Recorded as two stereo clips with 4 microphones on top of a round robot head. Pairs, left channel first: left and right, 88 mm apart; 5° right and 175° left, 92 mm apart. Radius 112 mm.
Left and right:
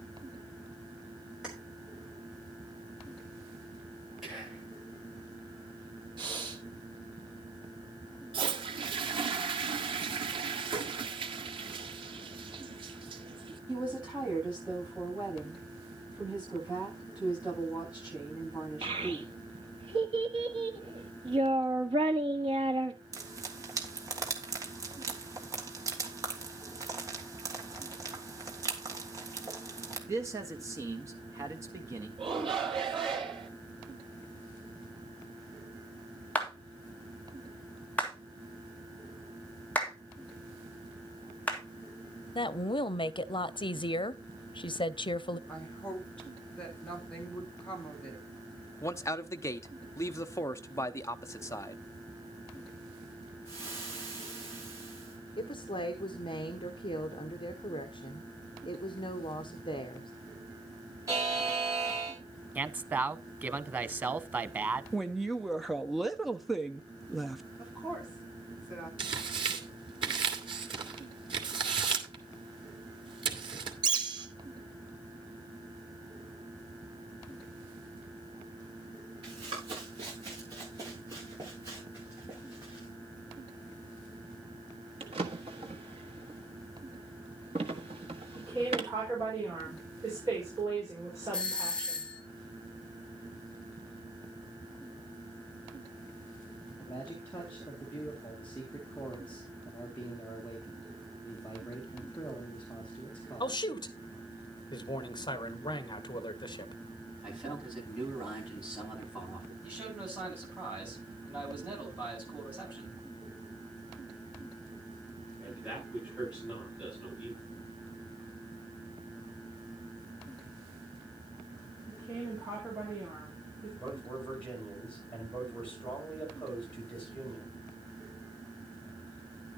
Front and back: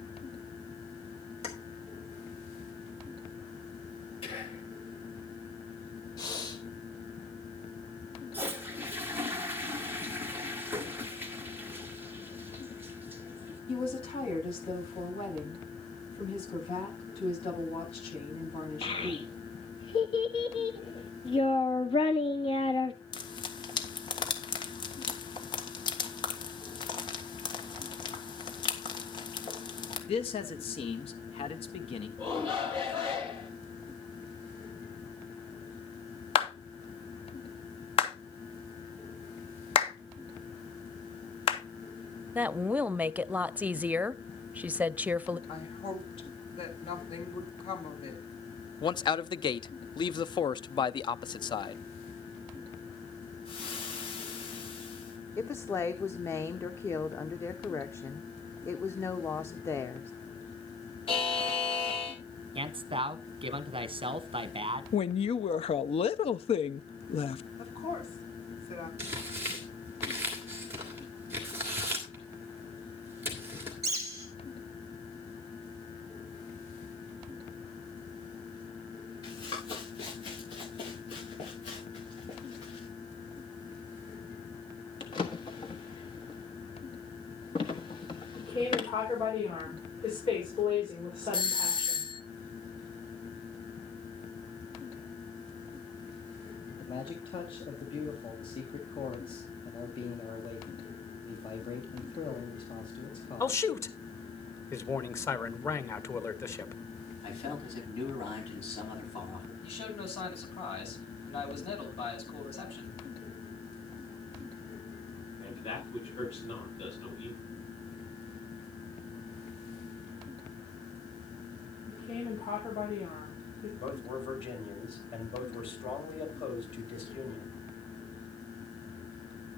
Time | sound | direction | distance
1.4 | keys jangling | 10° right | 3 m
4.2 | whispering | straight ahead | 8 m
6.2 | breathing | 55° right | 2.5 m
8.3 | a toilet flushing | 115° right | 1.0 m
13.7 | a woman speaking | 15° right | 9 m
18.8 | a child speaking | 50° right | 1.3 m
23.1 | frying | 35° right | 1.7 m
30.1 | a man speaking | 30° right | 1.3 m
32.2 | a shout | 65° right | 4.5 m
36.4 | a clap | 15° left | 1.8 m
42.4 | a woman speaking | 105° left | 0.7 m
45.5 | a woman speaking | 10° left | 3.5 m
48.8 | a man speaking | 30° left | 0.6 m
53.5 | frying | 25° right | 8.5 m
55.4 | a woman speaking | 60° left | 0.8 m
61.1 | a buzzer | 35° right | 6.5 m
62.5 | a man speaking | 160° right | 1.0 m
64.9 | a woman speaking | straight ahead | 0.6 m
67.6 | a woman speaking | 5° right | 3.5 m
69.0 | tearing paper | 110° right | 1.9 m
73.8 | a bird | 120° right | 2.0 m
79.2 | running footsteps | 55° right | 7 m
85.0 | a drawer | 55° right | 0.8 m
88.3 | a woman speaking | 35° right | 4.5 m
91.3 | a doorbell | 10° left | 1.3 m
96.7 | a man speaking | 20° left | 2 m
103.4 | a man speaking | 55° left | 1.4 m
107.2 | a man speaking | 10° right | 10 m
109.6 | a man speaking | 15° right | 10 m
115.4 | a man speaking | 10° right | 7.5 m
121.9 | a woman speaking | 25° right | 3.5 m
123.8 | a man speaking | 10° left | 6.5 m